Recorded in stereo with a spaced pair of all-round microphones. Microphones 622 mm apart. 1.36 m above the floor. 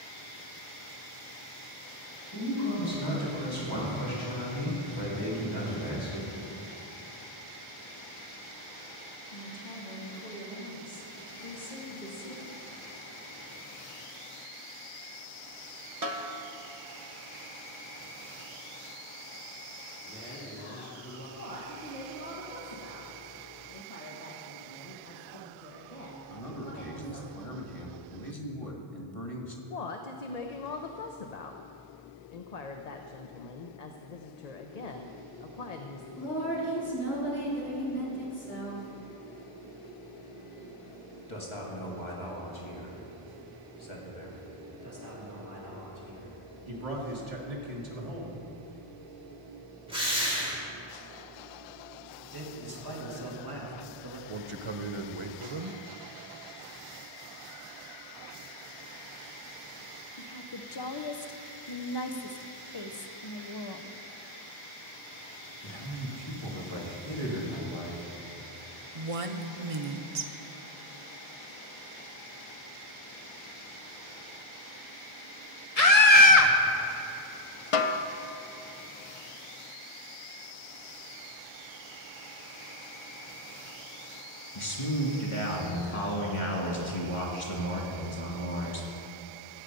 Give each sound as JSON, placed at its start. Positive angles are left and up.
{"t": 2.3, "sound": "a man speaking", "side_deg": 45, "distance_m": 4.5}
{"t": 9.3, "sound": "a woman speaking", "side_deg": 75, "distance_m": 2.5}
{"t": 16.0, "sound": "a snare drum", "side_deg": -65, "distance_m": 1.1}
{"t": 20.0, "sound": "a man speaking", "side_deg": 25, "distance_m": 3.0}
{"t": 21.4, "sound": "a woman speaking", "side_deg": 70, "distance_m": 1.8}
{"t": 26.3, "sound": "a man speaking", "side_deg": 60, "distance_m": 1.9}
{"t": 29.7, "sound": "a woman speaking", "side_deg": 85, "distance_m": 0.8}
{"t": 36.2, "sound": "a woman speaking", "side_deg": 25, "distance_m": 3.5}
{"t": 41.3, "sound": "a man speaking", "side_deg": 50, "distance_m": 2.5}
{"t": 44.8, "sound": "a man speaking", "side_deg": -30, "distance_m": 3.5}
{"t": 46.7, "sound": "a man speaking", "side_deg": -75, "distance_m": 1.8}
{"t": 49.9, "sound": "a drill", "side_deg": -10, "distance_m": 4.0}
{"t": 52.3, "sound": "a man speaking", "side_deg": -35, "distance_m": 2.5}
{"t": 54.3, "sound": "a man speaking", "side_deg": -50, "distance_m": 0.9}
{"t": 60.2, "sound": "a woman speaking", "side_deg": 40, "distance_m": 0.8}
{"t": 65.6, "sound": "a man speaking", "side_deg": 40, "distance_m": 2.5}
{"t": 69.0, "sound": "a woman speaking", "side_deg": -60, "distance_m": 0.9}
{"t": 75.8, "sound": "a scream", "side_deg": 70, "distance_m": 1.6}
{"t": 77.7, "sound": "a snare drum", "side_deg": 60, "distance_m": 0.7}
{"t": 84.5, "sound": "a man speaking", "side_deg": 60, "distance_m": 2.5}